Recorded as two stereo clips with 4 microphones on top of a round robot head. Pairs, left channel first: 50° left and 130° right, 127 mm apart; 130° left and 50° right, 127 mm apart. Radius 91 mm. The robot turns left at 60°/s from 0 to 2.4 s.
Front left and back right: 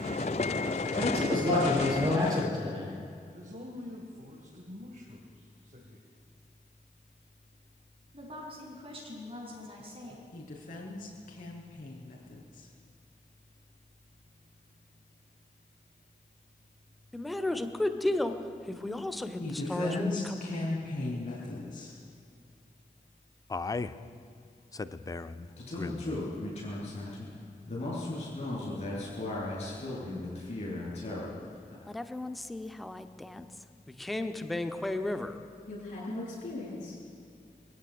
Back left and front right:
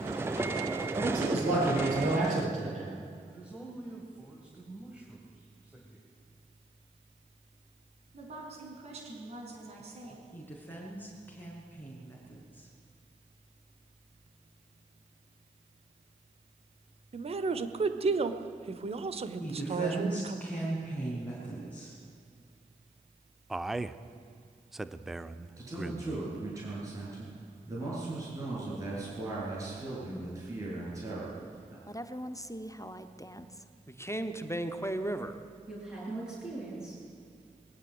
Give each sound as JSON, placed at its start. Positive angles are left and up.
{"t": 0.9, "sound": "a man speaking", "azimuth_deg": 15, "distance_m": 8.0}
{"t": 3.3, "sound": "a man speaking", "azimuth_deg": -130, "distance_m": 3.0}
{"t": 8.1, "sound": "a woman speaking", "azimuth_deg": -85, "distance_m": 5.5}
{"t": 10.3, "sound": "a woman speaking", "azimuth_deg": 55, "distance_m": 5.0}
{"t": 17.1, "sound": "a man speaking", "azimuth_deg": -40, "distance_m": 1.4}
{"t": 19.4, "sound": "a woman speaking", "azimuth_deg": 50, "distance_m": 4.5}
{"t": 23.5, "sound": "a man speaking", "azimuth_deg": 35, "distance_m": 0.9}
{"t": 25.6, "sound": "a man speaking", "azimuth_deg": 15, "distance_m": 10.0}
{"t": 31.9, "sound": "a woman speaking", "azimuth_deg": 140, "distance_m": 1.0}
{"t": 33.9, "sound": "a man speaking", "azimuth_deg": 140, "distance_m": 1.3}
{"t": 35.7, "sound": "a woman speaking", "azimuth_deg": 35, "distance_m": 9.5}